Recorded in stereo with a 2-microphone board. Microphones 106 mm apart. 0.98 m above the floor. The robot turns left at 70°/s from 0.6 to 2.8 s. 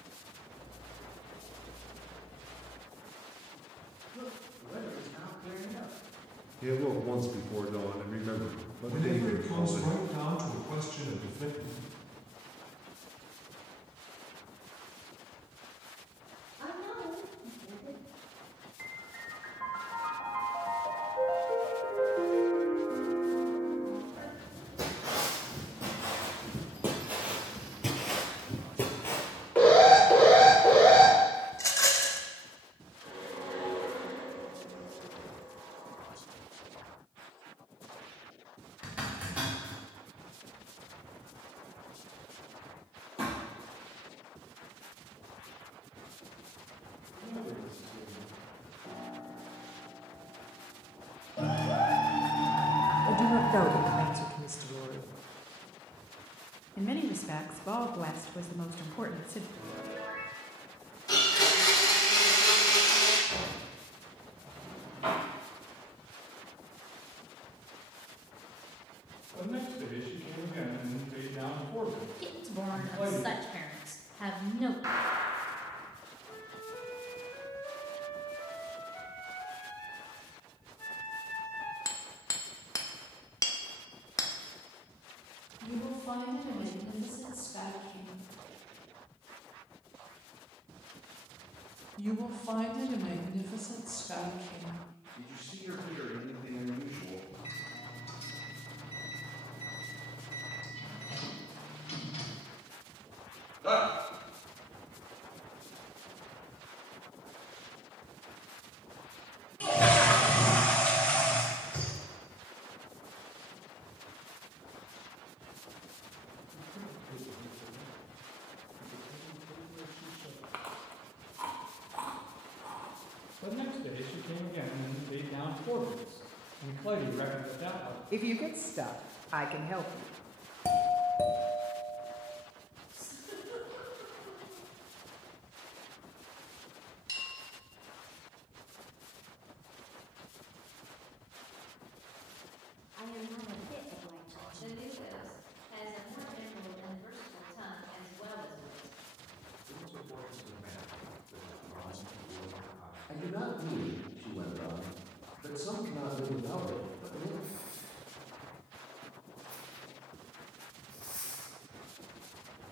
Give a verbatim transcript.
Look, the weather is now clearing up. He awoke once before dawn and remembered. But whenever it comes right down to a question of deflecting. I know. In many respects, Bog West was the most important city. The next day she came again and paid down for it. Kids born of such parents have no... You will find it a magnificent statue. You will find it a magnificent statue. Did you see or hear anything unusual? Ah! The next day she came again and laid down quarters, and Clyde reckoned that that out. If you get stuck, I can help you. I am not a bit obliged. The new Wales has a more general and versatile tongue as well as wit. What's important to the man? I do not mean, she went on, that some cannot live without it, but live.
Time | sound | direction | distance
4.1 | a man speaking | 5° right (ahead or behind) | 1.8 m
6.6 | a man speaking | 5° right (ahead or behind) | 0.6 m
8.9 | a man speaking | 5° left (ahead or behind) | 3 m
11.6 | an explosion | 50° left (ahead or behind) | 0.8 m
16.6 | a woman speaking | 65° right (ahead or behind) | 1.8 m
18.8 | a piano | 15° right (ahead or behind) | 0.7 m
24.1 | footsteps | 35° right (ahead or behind) | 2.5 m
29.6 | an alarm | 15° left (ahead or behind) | 1.3 m
31.5 | a rattle | 30° left (ahead or behind) | 0.5 m
33.0 | a whoosh | 65° right (ahead or behind) | 2.5 m
38.8 | a zipper | 15° right (ahead or behind) | 1.6 m
43.2 | a thud | 75° right (ahead or behind) | 3 m
47.1 | a man speaking | 30° right (ahead or behind) | 2.5 m
48.8 | a piano | 45° right (ahead or behind) | 1.9 m
51.4 | a clap | 45° left (ahead or behind) | 1.2 m
53.1 | a woman speaking | 25° left (ahead or behind) | 0.6 m
56.8 | a woman speaking | 20° left (ahead or behind) | 0.5 m
59.5 | a piano | 20° right (ahead or behind) | 2.5 m
61.1 | a blender | 35° left (ahead or behind) | 1.0 m
63.3 | a drawer | 70° right (ahead or behind) | 3 m
69.3 | a man speaking | 15° right (ahead or behind) | 2.5 m
72.2 | a woman speaking | centre (ahead or behind) | 0.8 m
74.8 | a gunshot | 30° right (ahead or behind) | 0.8 m
76.3 | a flute | 25° left (ahead or behind) | 1.1 m
81.8 | hammering | 35° left (ahead or behind) | 0.5 m
85.6 | a woman speaking | 60° left (ahead or behind) | 1.5 m
92.0 | a woman speaking | 5° left (ahead or behind) | 1.1 m
95.2 | a man speaking | 70° right (ahead or behind) | 1.5 m
97.3 | a microwave | 75° left (ahead or behind) | 0.9 m
103.6 | a shout | 5° left (ahead or behind) | 2 m
109.6 | a toilet flushing | 15° left (ahead or behind) | 0.6 m
116.5 | a man speaking | 25° right (ahead or behind) | 1.3 m
120.4 | chewing | 20° right (ahead or behind) | 0.6 m
123.4 | a man speaking | 65° left (ahead or behind) | 0.8 m
128.1 | a woman speaking | 20° right (ahead or behind) | 0.6 m
130.7 | a doorbell | 20° left (ahead or behind) | 0.7 m
132.9 | a giggle | 55° right (ahead or behind) | 1.6 m
137.1 | a bell | 35° right (ahead or behind) | 1.0 m
143.0 | a woman speaking | 10° left (ahead or behind) | 0.9 m
144.6 | a woman speaking | 70° left (ahead or behind) | 1.9 m
149.7 | a man speaking | 15° right (ahead or behind) | 2 m
153.1 | a man speaking | 25° left (ahead or behind) | 1.6 m
157.4 | a hiss | 10° left (ahead or behind) | 1.0 m